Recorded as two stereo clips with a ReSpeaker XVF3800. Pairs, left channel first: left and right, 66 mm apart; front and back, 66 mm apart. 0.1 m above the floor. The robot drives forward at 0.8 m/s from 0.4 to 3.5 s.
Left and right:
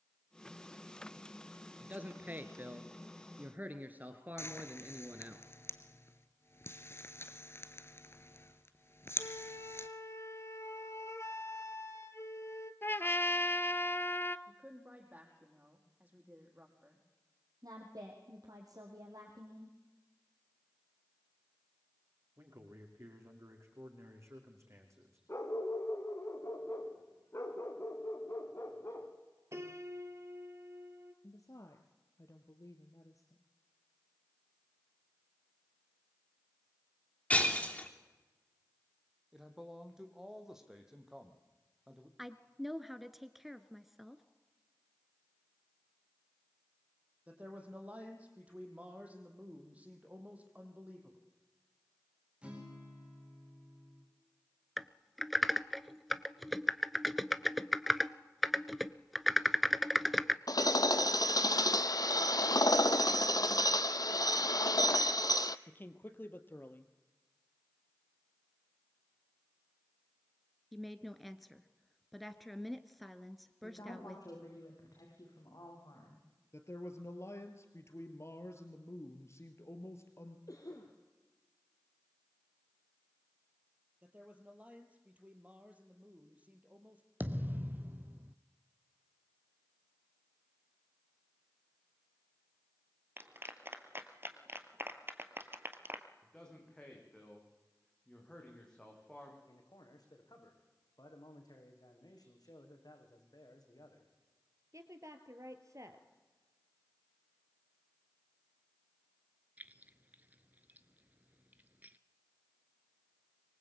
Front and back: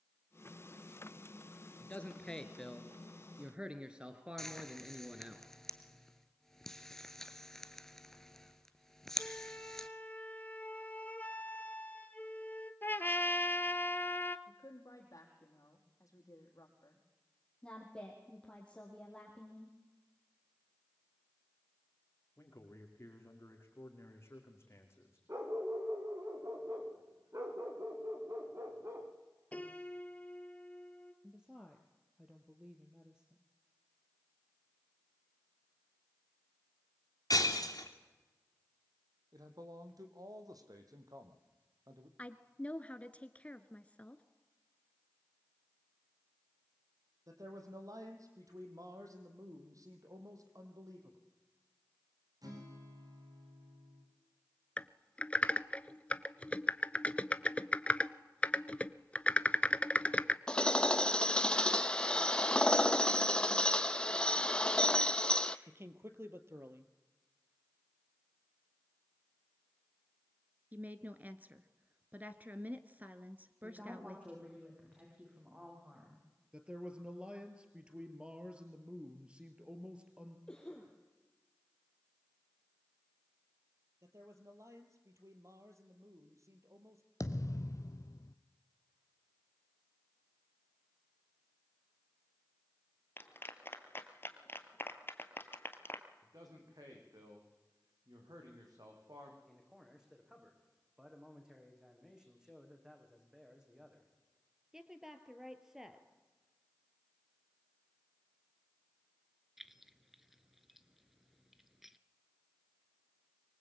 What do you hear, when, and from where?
1.8 s a man speaking: 45° right, 2 m; by 5.4 s 120° right, 1.9 m
4.4 s frying: 80° left, 1.4 m
9.2 s a flute: 60° left, 1.6 m
12.8 s a trumpet: 45° left, 0.9 m
14.5 s a woman speaking: 25° right, 5.5 m
17.6 s a woman speaking: 75° right, 4.5 m
22.4 s a man speaking: 50° right, 6 m
25.3 s a dog barking: 135° left, 5.5 m
29.5 s a piano: 65° right, 1.9 m
31.2 s a woman speaking: 105° left, 2 m
37.3 s breaking glass: 20° left, 3.5 m
39.3 s a man speaking: 175° right, 3.5 m
42.2 s a woman speaking: 10° right, 1.2 m
47.3 s a man speaking: 160° right, 4.5 m
52.4 s a guitar: 165° right, 8 m
54.8 s typing on a keyboard: straight ahead, 0.7 m
60.5 s hammering: 75° left, 0.8 m
65.7 s a man speaking: 140° left, 1.9 m
70.7 s a woman speaking: 175° left, 1.3 m
73.6 s a woman speaking: 110° left, 7.5 m
76.5 s a man speaking: 110° left, 2 m
80.5 s a cough: 75° left, 3.5 m
84.0 s a man speaking: 155° right, 3 m
87.2 s a thud: 30° right, 1.2 m
93.2 s a clap: 45° right, 1.5 m
96.2 s a man speaking: 165° left, 7.5 m
99.5 s a man speaking: 100° left, 6.5 m
104.7 s a woman speaking: 100° right, 2.5 m
109.6 s keys jangling: 95° right, 0.8 m